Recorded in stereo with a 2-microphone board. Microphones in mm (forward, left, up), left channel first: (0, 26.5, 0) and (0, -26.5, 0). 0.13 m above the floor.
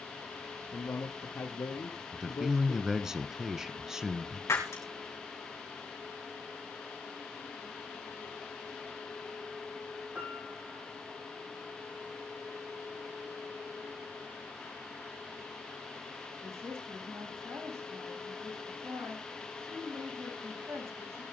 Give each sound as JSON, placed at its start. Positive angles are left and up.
{"t": 0.7, "sound": "a man speaking", "side_deg": 55, "distance_m": 3.0}
{"t": 2.1, "sound": "a man speaking", "side_deg": -10, "distance_m": 1.2}
{"t": 4.5, "sound": "breaking glass", "side_deg": 55, "distance_m": 5.0}
{"t": 10.2, "sound": "a piano", "side_deg": -25, "distance_m": 5.5}
{"t": 16.4, "sound": "a woman speaking", "side_deg": -60, "distance_m": 9.5}